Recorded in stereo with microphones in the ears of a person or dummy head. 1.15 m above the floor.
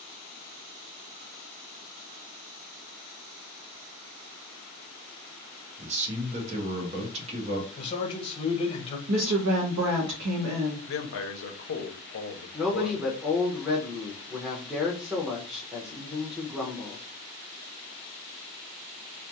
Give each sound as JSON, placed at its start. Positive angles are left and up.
{"t": 5.8, "sound": "a man speaking", "side_deg": -35, "distance_m": 0.7}
{"t": 7.8, "sound": "a man speaking", "side_deg": 30, "distance_m": 0.6}
{"t": 9.1, "sound": "a woman speaking", "side_deg": -75, "distance_m": 0.8}
{"t": 10.9, "sound": "a man speaking", "side_deg": 60, "distance_m": 0.6}
{"t": 12.5, "sound": "a man speaking", "side_deg": -5, "distance_m": 0.5}